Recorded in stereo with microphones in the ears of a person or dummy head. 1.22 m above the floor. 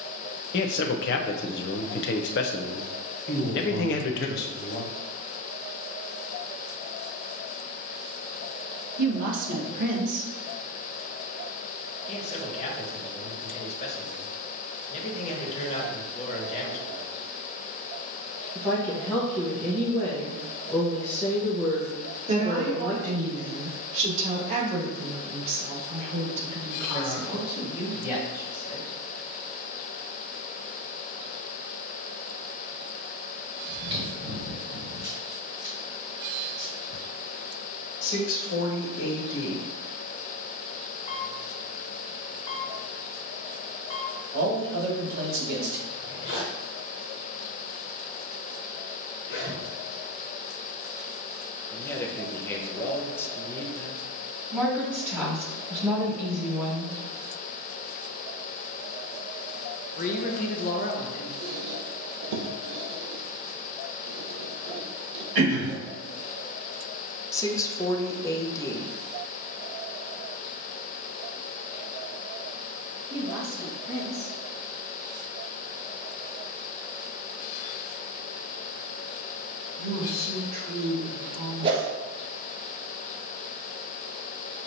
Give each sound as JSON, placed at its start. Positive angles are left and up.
{"t": 0.5, "sound": "a man speaking", "side_deg": 55, "distance_m": 0.6}
{"t": 3.3, "sound": "a man speaking", "side_deg": 55, "distance_m": 1.0}
{"t": 9.0, "sound": "a woman speaking", "side_deg": -45, "distance_m": 1.3}
{"t": 12.1, "sound": "a man speaking", "side_deg": 40, "distance_m": 1.3}
{"t": 18.6, "sound": "a woman speaking", "side_deg": 10, "distance_m": 0.8}
{"t": 22.3, "sound": "a woman speaking", "side_deg": -40, "distance_m": 2.0}
{"t": 26.9, "sound": "a man speaking", "side_deg": 25, "distance_m": 1.3}
{"t": 33.7, "sound": "chewing", "side_deg": -25, "distance_m": 1.1}
{"t": 38.0, "sound": "a woman speaking", "side_deg": 80, "distance_m": 1.7}
{"t": 41.1, "sound": "a camera shutter", "side_deg": 35, "distance_m": 0.6}
{"t": 44.3, "sound": "a man speaking", "side_deg": -75, "distance_m": 1.9}
{"t": 45.9, "sound": "a zipper", "side_deg": 60, "distance_m": 1.9}
{"t": 51.7, "sound": "a man speaking", "side_deg": 15, "distance_m": 0.7}
{"t": 54.5, "sound": "a woman speaking", "side_deg": -10, "distance_m": 1.9}
{"t": 60.0, "sound": "a man speaking", "side_deg": 45, "distance_m": 0.8}
{"t": 61.4, "sound": "a squeak", "side_deg": -75, "distance_m": 0.7}
{"t": 65.3, "sound": "throat clearing", "side_deg": -75, "distance_m": 1.9}
{"t": 67.3, "sound": "a woman speaking", "side_deg": 20, "distance_m": 0.8}
{"t": 73.1, "sound": "a woman speaking", "side_deg": -20, "distance_m": 1.4}
{"t": 79.8, "sound": "a woman speaking", "side_deg": -55, "distance_m": 1.7}
{"t": 81.6, "sound": "a whoosh", "side_deg": -30, "distance_m": 1.2}